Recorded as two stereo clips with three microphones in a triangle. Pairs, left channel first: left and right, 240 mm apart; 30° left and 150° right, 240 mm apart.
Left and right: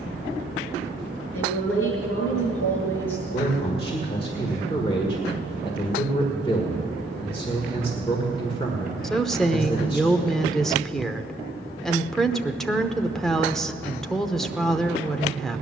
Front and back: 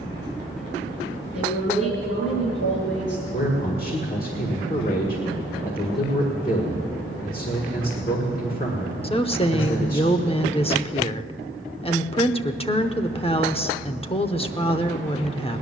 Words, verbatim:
In Relate, Ronan always. Whereupon she constituted her rage a deliberate villain, and so hence the book confirmed her. So saying, the old man disappeared, and the prince returned to the palace and told his father what had happened.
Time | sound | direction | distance
1.3 | a woman speaking | 60° left | 6.5 m
3.3 | a man speaking | 40° left | 1.6 m
9.0 | a woman speaking | 5° left | 0.7 m